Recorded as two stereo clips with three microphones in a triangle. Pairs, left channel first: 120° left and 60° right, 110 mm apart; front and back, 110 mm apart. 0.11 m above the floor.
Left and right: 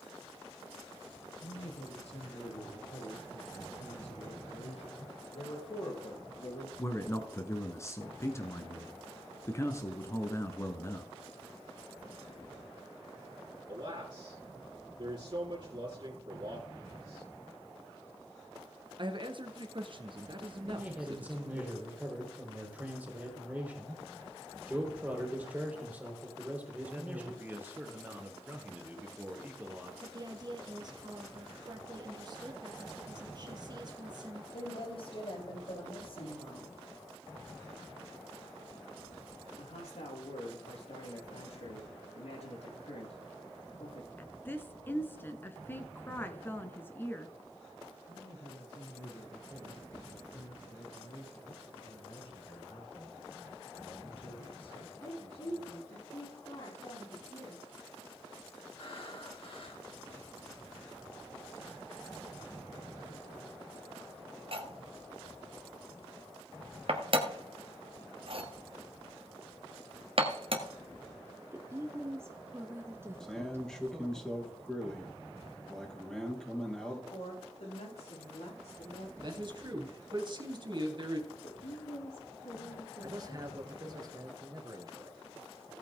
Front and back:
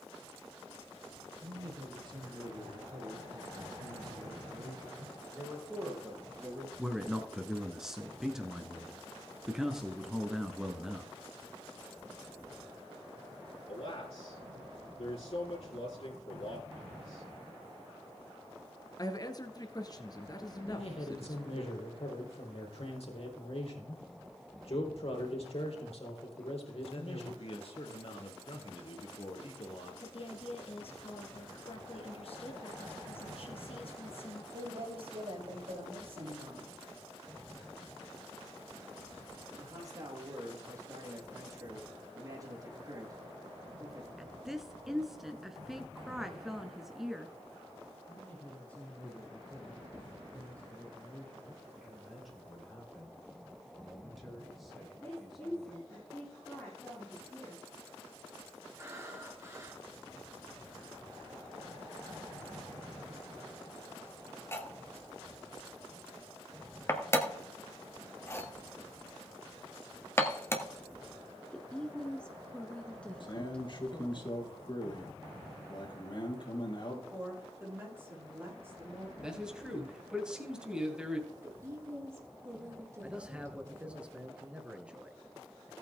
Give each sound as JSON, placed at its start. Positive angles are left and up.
{"t": 1.4, "sound": "a man speaking", "azimuth_deg": 135, "distance_m": 3.5}
{"t": 5.3, "sound": "a man speaking", "azimuth_deg": 95, "distance_m": 4.0}
{"t": 6.8, "sound": "a man speaking", "azimuth_deg": 100, "distance_m": 1.1}
{"t": 13.7, "sound": "a man speaking", "azimuth_deg": -15, "distance_m": 3.5}
{"t": 19.0, "sound": "a man speaking", "azimuth_deg": -40, "distance_m": 1.6}
{"t": 20.6, "sound": "a man speaking", "azimuth_deg": 15, "distance_m": 3.5}
{"t": 26.8, "sound": "a man speaking", "azimuth_deg": 10, "distance_m": 2.5}
{"t": 30.0, "sound": "a woman speaking", "azimuth_deg": -15, "distance_m": 2.5}
{"t": 34.5, "sound": "a woman speaking", "azimuth_deg": 150, "distance_m": 6.0}
{"t": 39.6, "sound": "a man speaking", "azimuth_deg": 125, "distance_m": 5.5}
{"t": 44.2, "sound": "a woman speaking", "azimuth_deg": 100, "distance_m": 1.3}
{"t": 48.1, "sound": "a man speaking", "azimuth_deg": 70, "distance_m": 2.5}
{"t": 51.7, "sound": "a man speaking", "azimuth_deg": 90, "distance_m": 7.5}
{"t": 54.8, "sound": "a woman speaking", "azimuth_deg": 65, "distance_m": 7.5}
{"t": 58.8, "sound": "breathing", "azimuth_deg": 120, "distance_m": 2.5}
{"t": 64.5, "sound": "cutlery clinking", "azimuth_deg": -65, "distance_m": 1.6}
{"t": 71.4, "sound": "a woman speaking", "azimuth_deg": -65, "distance_m": 1.1}
{"t": 73.2, "sound": "a man speaking", "azimuth_deg": 35, "distance_m": 3.5}
{"t": 77.1, "sound": "a woman speaking", "azimuth_deg": 110, "distance_m": 7.5}
{"t": 79.2, "sound": "a man speaking", "azimuth_deg": -100, "distance_m": 3.0}
{"t": 81.3, "sound": "a woman speaking", "azimuth_deg": 120, "distance_m": 4.5}
{"t": 83.0, "sound": "a man speaking", "azimuth_deg": -105, "distance_m": 2.0}